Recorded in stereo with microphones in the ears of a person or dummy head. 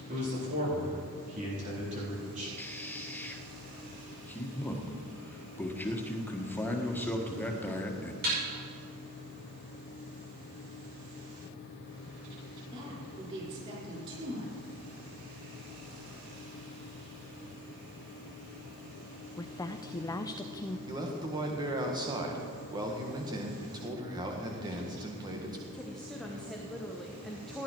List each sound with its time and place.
0.1 s a man speaking: 40° right (ahead or behind), 4 m
2.6 s a man speaking: 10° left (ahead or behind), 1.4 m
8.2 s a snare drum: 55° right (ahead or behind), 5.5 m
12.7 s a woman speaking: 30° right (ahead or behind), 5 m
19.4 s a woman speaking: 15° left (ahead or behind), 0.5 m
20.9 s a man speaking: 25° right (ahead or behind), 1.7 m
25.7 s a woman speaking: centre (ahead or behind), 1.0 m